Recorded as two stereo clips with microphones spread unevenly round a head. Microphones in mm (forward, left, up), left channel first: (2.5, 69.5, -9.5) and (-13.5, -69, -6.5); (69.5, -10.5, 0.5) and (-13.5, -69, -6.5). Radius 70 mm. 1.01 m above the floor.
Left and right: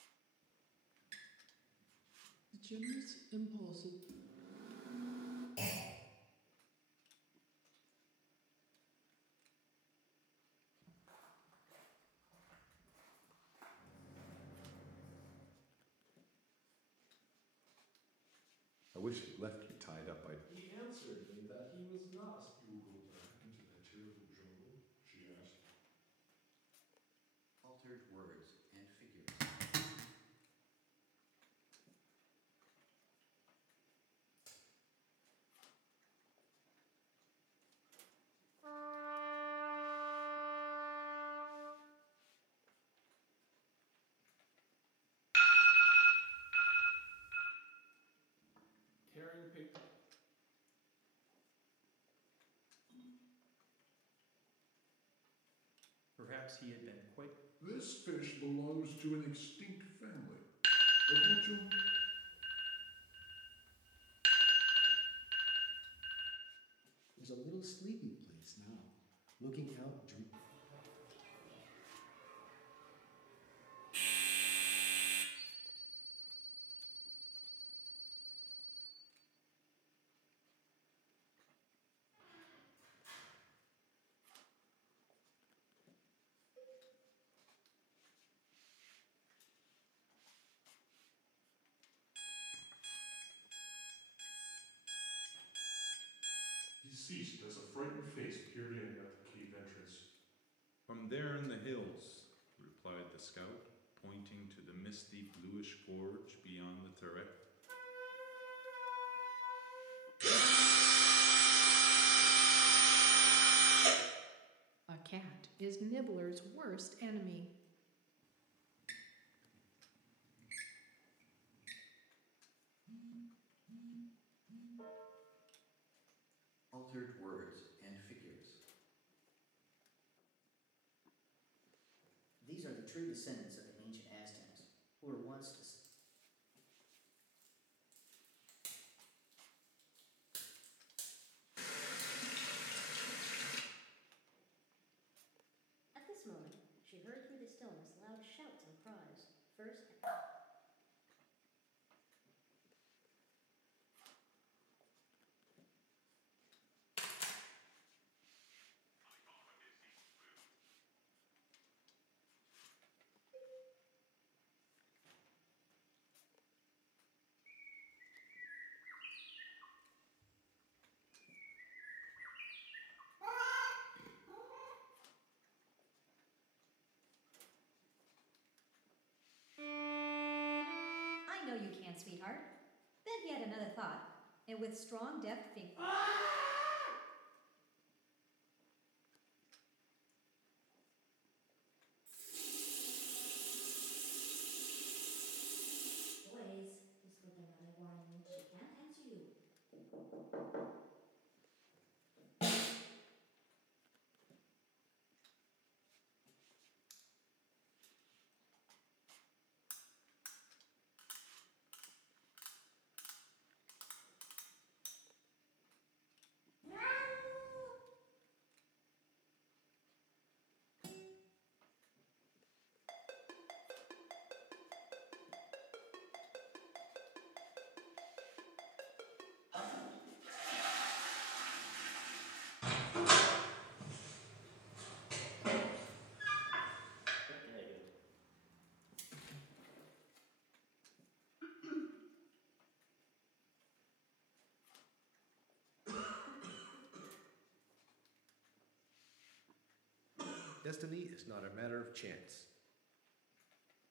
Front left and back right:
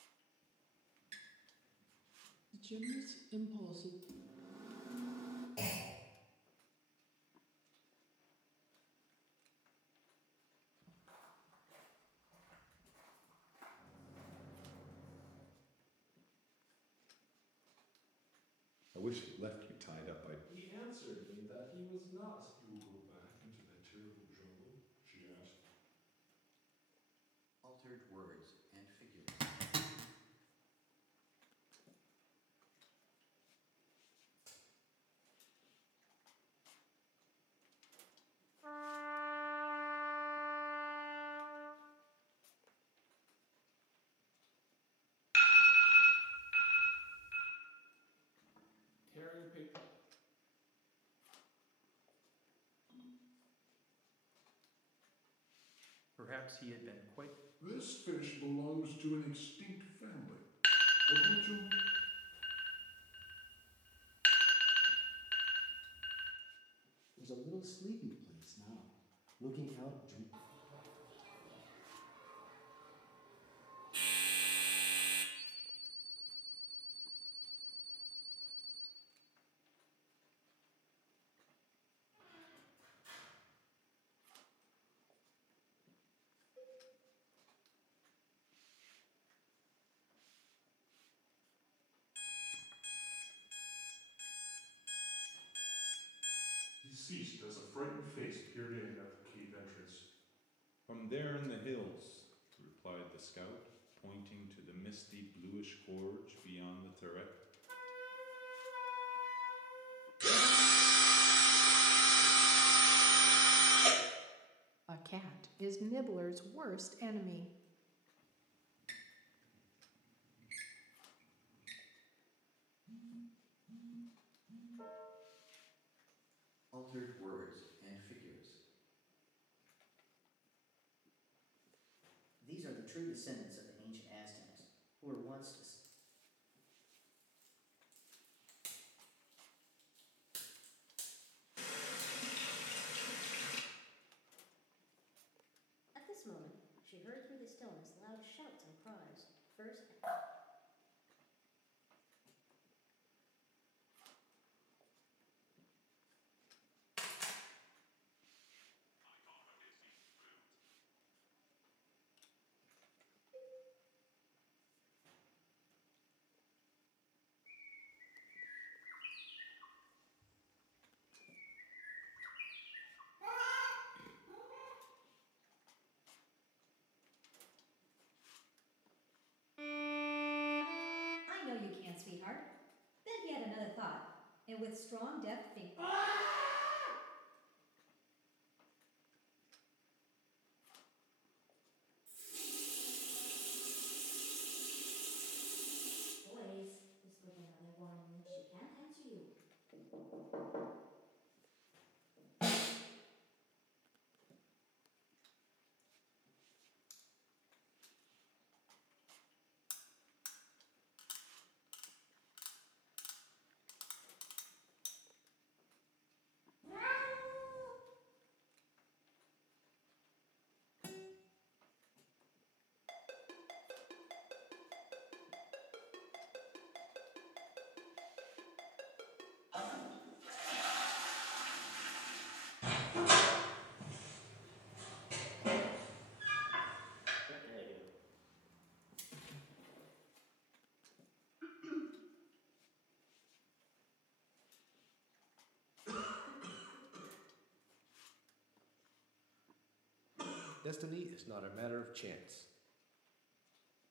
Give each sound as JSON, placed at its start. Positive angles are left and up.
{"t": 0.4, "sound": "a squeak", "azimuth_deg": -140, "distance_m": 0.7}
{"t": 2.5, "sound": "a woman speaking", "azimuth_deg": -120, "distance_m": 0.8}
{"t": 4.0, "sound": "a microwave", "azimuth_deg": -90, "distance_m": 0.9}
{"t": 5.6, "sound": "a clunk", "azimuth_deg": 120, "distance_m": 2.5}
{"t": 10.8, "sound": "footsteps", "azimuth_deg": -160, "distance_m": 1.7}
{"t": 13.8, "sound": "a microwave", "azimuth_deg": 110, "distance_m": 0.5}
{"t": 18.9, "sound": "a man speaking", "azimuth_deg": -175, "distance_m": 0.6}
{"t": 20.5, "sound": "a man speaking", "azimuth_deg": 135, "distance_m": 3.0}
{"t": 22.6, "sound": "a man speaking", "azimuth_deg": -145, "distance_m": 3.0}
{"t": 27.6, "sound": "a man speaking", "azimuth_deg": -100, "distance_m": 1.2}
{"t": 29.3, "sound": "a zipper", "azimuth_deg": -110, "distance_m": 0.5}
{"t": 34.4, "sound": "a crack", "azimuth_deg": 145, "distance_m": 1.9}
{"t": 38.6, "sound": "a trumpet", "azimuth_deg": -115, "distance_m": 0.7}
{"t": 45.3, "sound": "an alarm", "azimuth_deg": 50, "distance_m": 3.0}
{"t": 48.4, "sound": "tearing paper", "azimuth_deg": 50, "distance_m": 0.8}
{"t": 49.7, "sound": "a microwave", "azimuth_deg": -35, "distance_m": 0.5}
{"t": 52.9, "sound": "a ringtone", "azimuth_deg": -110, "distance_m": 2.5}
{"t": 56.2, "sound": "a man speaking", "azimuth_deg": -80, "distance_m": 0.7}
{"t": 57.6, "sound": "a man speaking", "azimuth_deg": 65, "distance_m": 1.2}
{"t": 60.6, "sound": "an alarm", "azimuth_deg": -40, "distance_m": 0.9}
{"t": 67.2, "sound": "a man speaking", "azimuth_deg": 105, "distance_m": 0.7}
{"t": 70.3, "sound": "a bell", "azimuth_deg": -110, "distance_m": 0.6}
{"t": 75.3, "sound": "an alarm clock", "azimuth_deg": 150, "distance_m": 3.0}
{"t": 82.1, "sound": "a squeak", "azimuth_deg": 155, "distance_m": 3.0}
{"t": 86.6, "sound": "a cowbell", "azimuth_deg": 145, "distance_m": 1.2}
{"t": 92.2, "sound": "an alarm clock", "azimuth_deg": -15, "distance_m": 0.7}
{"t": 96.8, "sound": "a man speaking", "azimuth_deg": 115, "distance_m": 2.5}
{"t": 100.9, "sound": "a man speaking", "azimuth_deg": 75, "distance_m": 0.6}
{"t": 107.7, "sound": "a flute", "azimuth_deg": -155, "distance_m": 1.0}
{"t": 110.2, "sound": "a drill", "azimuth_deg": -120, "distance_m": 1.2}
{"t": 114.9, "sound": "a woman speaking", "azimuth_deg": -90, "distance_m": 0.5}
{"t": 118.2, "sound": "a squeak", "azimuth_deg": -170, "distance_m": 0.6}
{"t": 122.9, "sound": "a phone buzzing", "azimuth_deg": -125, "distance_m": 1.3}
{"t": 124.8, "sound": "a piano", "azimuth_deg": 130, "distance_m": 2.0}
{"t": 126.7, "sound": "a man speaking", "azimuth_deg": 160, "distance_m": 1.4}
{"t": 132.4, "sound": "a man speaking", "azimuth_deg": 145, "distance_m": 1.2}
{"t": 135.8, "sound": "a pop", "azimuth_deg": -155, "distance_m": 1.5}
{"t": 141.6, "sound": "a running tap", "azimuth_deg": 55, "distance_m": 0.6}
{"t": 145.9, "sound": "a woman speaking", "azimuth_deg": -15, "distance_m": 0.9}
{"t": 150.0, "sound": "dripping", "azimuth_deg": 115, "distance_m": 1.3}
{"t": 157.0, "sound": "tearing paper", "azimuth_deg": 115, "distance_m": 0.9}
{"t": 159.0, "sound": "whispering", "azimuth_deg": 0, "distance_m": 0.7}
{"t": 163.3, "sound": "a cowbell", "azimuth_deg": -135, "distance_m": 2.5}
{"t": 167.5, "sound": "a bird", "azimuth_deg": 10, "distance_m": 0.9}
{"t": 173.2, "sound": "a cat meowing", "azimuth_deg": -165, "distance_m": 0.7}
{"t": 179.6, "sound": "a violin", "azimuth_deg": -65, "distance_m": 0.9}
{"t": 181.3, "sound": "a woman speaking", "azimuth_deg": 175, "distance_m": 1.0}
{"t": 185.8, "sound": "a scream", "azimuth_deg": 160, "distance_m": 2.0}
{"t": 192.1, "sound": "a running tap", "azimuth_deg": -150, "distance_m": 1.7}
{"t": 196.2, "sound": "a woman speaking", "azimuth_deg": 75, "distance_m": 3.0}
{"t": 198.2, "sound": "a cowbell", "azimuth_deg": 75, "distance_m": 3.0}
{"t": 199.7, "sound": "knocking", "azimuth_deg": 80, "distance_m": 2.0}
{"t": 202.4, "sound": "a snare drum", "azimuth_deg": 110, "distance_m": 1.1}
{"t": 206.9, "sound": "a pop", "azimuth_deg": -10, "distance_m": 1.0}
{"t": 209.7, "sound": "cutlery clinking", "azimuth_deg": 5, "distance_m": 0.5}
{"t": 216.6, "sound": "a cat meowing", "azimuth_deg": 115, "distance_m": 3.0}
{"t": 220.8, "sound": "a guitar", "azimuth_deg": -40, "distance_m": 0.7}
{"t": 222.9, "sound": "a ringtone", "azimuth_deg": -170, "distance_m": 0.6}
{"t": 229.5, "sound": "a toilet flushing", "azimuth_deg": -120, "distance_m": 1.4}
{"t": 232.6, "sound": "a dog barking", "azimuth_deg": 170, "distance_m": 2.5}
{"t": 237.3, "sound": "a rattle", "azimuth_deg": -140, "distance_m": 0.9}
{"t": 239.1, "sound": "a splash", "azimuth_deg": 65, "distance_m": 0.7}
{"t": 241.4, "sound": "throat clearing", "azimuth_deg": 130, "distance_m": 0.7}
{"t": 245.8, "sound": "a cough", "azimuth_deg": -155, "distance_m": 3.0}
{"t": 250.6, "sound": "a man speaking", "azimuth_deg": -115, "distance_m": 0.5}